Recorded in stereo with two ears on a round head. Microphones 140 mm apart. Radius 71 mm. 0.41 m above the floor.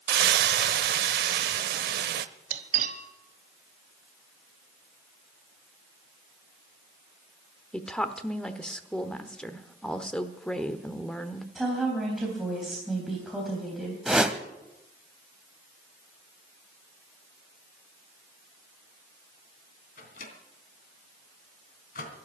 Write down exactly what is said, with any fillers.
He talked to me like a schoolmaster, also grave and learned. Tell how range of voice may be cultivated.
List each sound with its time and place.
0.1 s a splash: 65° right (ahead or behind), 0.7 m
2.5 s cutlery clinking: 50° right (ahead or behind), 1.3 m
7.7 s a woman speaking: 5° left (ahead or behind), 1.0 m
11.6 s a woman speaking: centre (ahead or behind), 3 m
14.1 s a whoosh: 5° right (ahead or behind), 0.9 m
20.0 s a microwave: 55° left (ahead or behind), 3 m